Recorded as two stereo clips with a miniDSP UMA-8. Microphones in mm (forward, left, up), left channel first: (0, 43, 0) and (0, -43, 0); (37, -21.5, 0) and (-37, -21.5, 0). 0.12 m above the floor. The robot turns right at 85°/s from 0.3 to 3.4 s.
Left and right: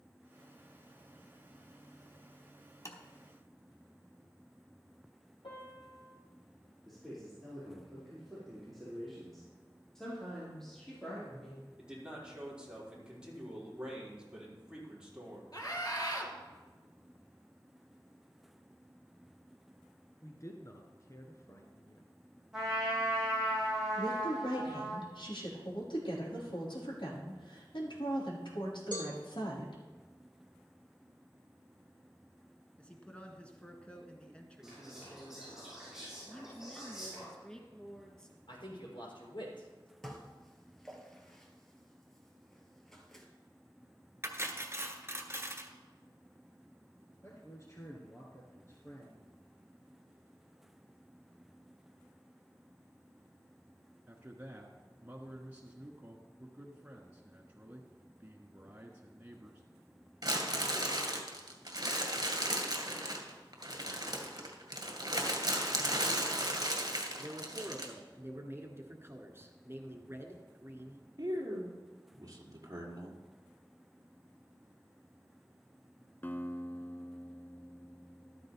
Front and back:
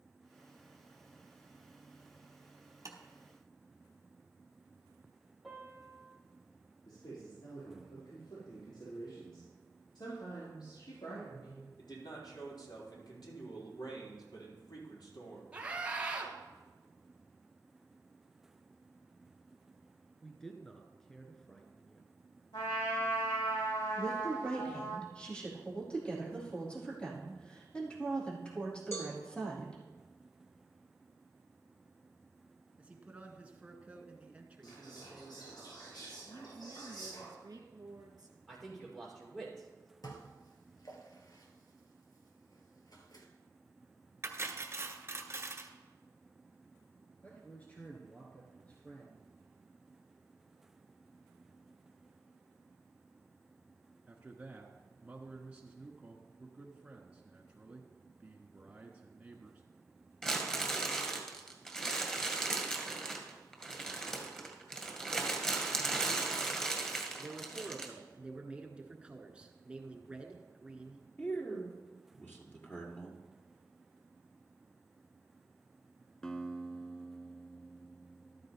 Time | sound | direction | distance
2.9 | tapping | 135° left | 1.3 m
5.4 | a piano | 90° left | 3 m
6.8 | a man speaking | straight ahead | 5 m
9.9 | a woman speaking | 5° left | 4 m
11.8 | a man speaking | 10° right | 4.5 m
15.5 | a scream | 110° left | 2.5 m
20.2 | a man speaking | 80° left | 1.3 m
22.5 | a trumpet | 5° right | 4 m
24.0 | a woman speaking | 75° left | 5 m
28.9 | a cowbell | 55° right | 3 m
32.8 | a man speaking | 145° left | 1.5 m
34.6 | whispering | 5° right | 5.5 m
36.3 | a woman speaking | 170° left | 2.5 m
38.5 | a man speaking | 80° left | 6 m
40.0 | dishes clattering | 5° left | 1.9 m
44.2 | cutlery clinking | 140° right | 1.2 m
47.2 | a man speaking | 55° left | 1.7 m
54.1 | a man speaking | 130° right | 1.3 m
60.2 | crumpling | 80° right | 2 m
67.2 | a man speaking | 115° right | 1.4 m
71.2 | a man speaking | 55° right | 2 m
76.2 | a guitar | 70° left | 0.5 m